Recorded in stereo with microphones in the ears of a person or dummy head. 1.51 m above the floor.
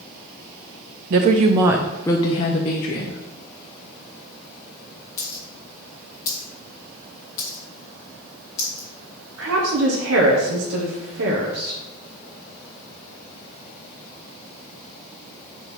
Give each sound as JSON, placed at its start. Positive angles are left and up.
{"t": 1.1, "sound": "a woman speaking", "side_deg": -45, "distance_m": 0.7}
{"t": 5.2, "sound": "a dropped coin", "side_deg": 20, "distance_m": 1.1}
{"t": 9.4, "sound": "a woman speaking", "side_deg": -80, "distance_m": 1.2}